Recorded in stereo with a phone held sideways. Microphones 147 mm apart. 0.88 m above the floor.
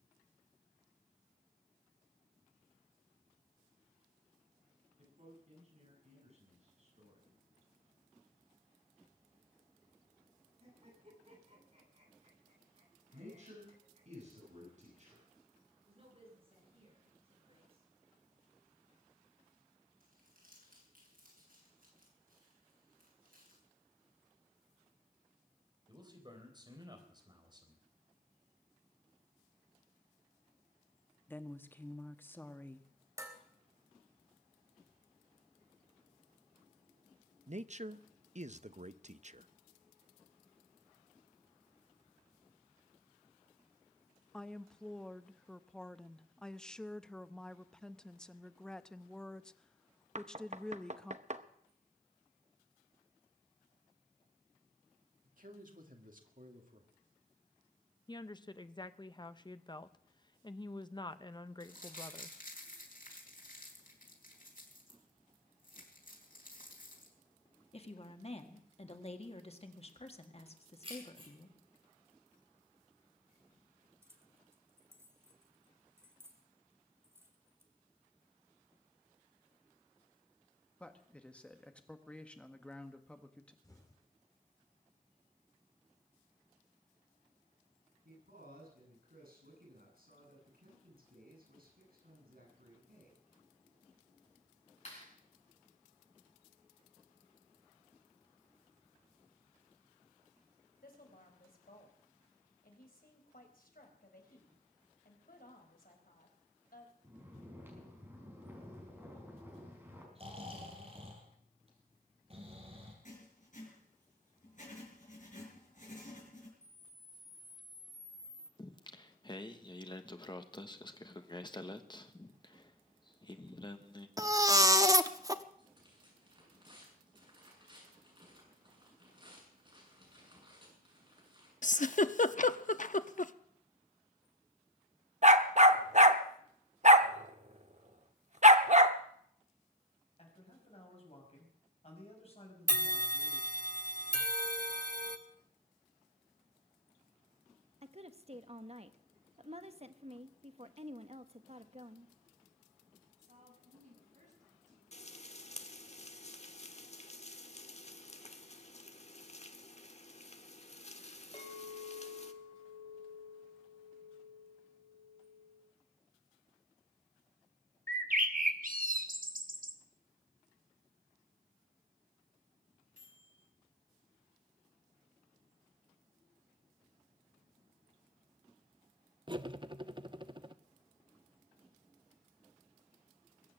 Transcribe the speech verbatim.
To quote Engineer Anderson's story, nature is the great teacher. There's no business in here. You will see Bernard soon enough, Miss Mallison. Then was King Mark sorry? Nature is the great teacher. I implored her pardon. I assured her of my repentance and regret in words which did really come. He carries with him this coil of rope. He understood exactly how she had felt, and he was not an ungrateful brother. If you are a man, and a lady or distinguished person asks this favor of you, but, it is said, expropriation on the ground of public utility. He paused, and Chris, looking up, saw that the captain's gaze was fixed on Zachary Hay. This alarmed us both, and he seemed quite struck of a heat, and put on, as I thought, a... Hej, jag gillar inte att prata så jag ska sjunga istället. Himlen är... After half an hour's walking, on the other side of the monastery, I could have stayed all night. But Mother sent for me before anyone else had thought of going.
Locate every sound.
5.0 s a man speaking: 50° right (ahead or behind), 8 m
10.6 s laughter: 45° right (ahead or behind), 10 m
13.1 s a man speaking: 55° right (ahead or behind), 6 m
15.8 s a woman speaking: 40° right (ahead or behind), 9 m
20.0 s crumpling: 75° right (ahead or behind), 8.5 m
25.9 s a man speaking: 30° right (ahead or behind), 3.5 m
31.3 s a woman speaking: 15° left (ahead or behind), 1.2 m
33.2 s dishes clattering: 20° right (ahead or behind), 3.5 m
37.5 s a man speaking: 50° right (ahead or behind), 0.6 m
44.3 s a woman speaking: 5° left (ahead or behind), 0.7 m
50.1 s knocking: 50° right (ahead or behind), 0.8 m
55.2 s a man speaking: 65° right (ahead or behind), 2.5 m
58.1 s a woman speaking: 30° left (ahead or behind), 0.7 m
61.6 s crumpling: 70° left (ahead or behind), 3.5 m
67.7 s a woman speaking: 45° left (ahead or behind), 1.9 m
70.8 s keys jangling: 40° right (ahead or behind), 8.5 m
74.0 s keys jangling: 15° right (ahead or behind), 1.8 m
80.8 s a man speaking: 10° left (ahead or behind), 1.5 m
83.6 s an explosion: 25° left (ahead or behind), 3 m
88.0 s a man speaking: 85° right, 9 m
94.8 s a clap: 45° left (ahead or behind), 7.5 m
100.8 s a woman speaking: 75° left (ahead or behind), 4 m
107.0 s snoring: 15° right (ahead or behind), 5.5 m
110.2 s snoring: 40° right (ahead or behind), 4 m
113.0 s writing: 60° left (ahead or behind), 5.5 m
116.6 s a camera shutter: 40° left (ahead or behind), 1.0 m
118.6 s singing: 30° left (ahead or behind), 1.1 m
124.2 s a baby crying: 25° right (ahead or behind), 0.8 m
125.6 s tearing paper: 35° right (ahead or behind), 7.5 m
131.6 s a giggle: 60° left (ahead or behind), 0.6 m
135.2 s a dog barking: 50° right (ahead or behind), 0.9 m
140.2 s a man speaking: 45° left (ahead or behind), 5.5 m
142.7 s a bell: 70° right (ahead or behind), 1.2 m
147.8 s a woman speaking: 45° right (ahead or behind), 1.0 m
153.2 s a woman speaking: 55° right (ahead or behind), 7 m
154.9 s frying: 50° left (ahead or behind), 1.2 m
161.3 s a clink: 40° left (ahead or behind), 3 m
167.9 s a bird: 70° right (ahead or behind), 1.2 m
173.0 s a microwave: 70° right (ahead or behind), 5.5 m
179.3 s cutlery clinking: 35° right (ahead or behind), 0.6 m